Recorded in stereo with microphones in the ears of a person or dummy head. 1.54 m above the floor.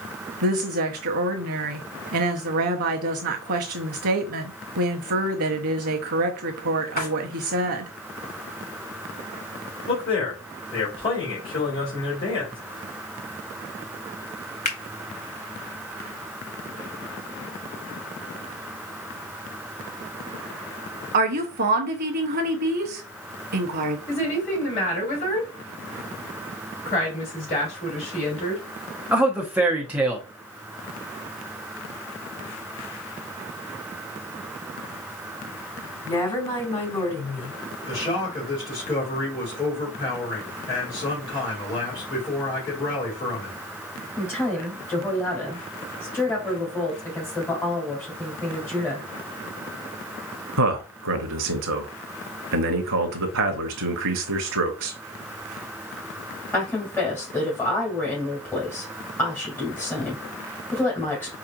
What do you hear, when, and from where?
0.4 s a woman speaking: 60° right (ahead or behind), 0.6 m
7.0 s a drawer: 55° left (ahead or behind), 3 m
9.9 s a man speaking: 35° left (ahead or behind), 2.5 m
14.7 s a finger snap: 40° left (ahead or behind), 1.3 m
21.1 s a woman speaking: 55° right (ahead or behind), 0.8 m
24.1 s a woman speaking: 40° left (ahead or behind), 3 m
29.1 s a man speaking: 10° right (ahead or behind), 0.9 m
36.0 s a woman speaking: 15° left (ahead or behind), 1.7 m
37.9 s a man speaking: 30° left (ahead or behind), 2.5 m
44.2 s a woman speaking: 15° left (ahead or behind), 2 m
50.6 s a man speaking: 70° right (ahead or behind), 0.5 m
56.5 s a woman speaking: 15° left (ahead or behind), 2 m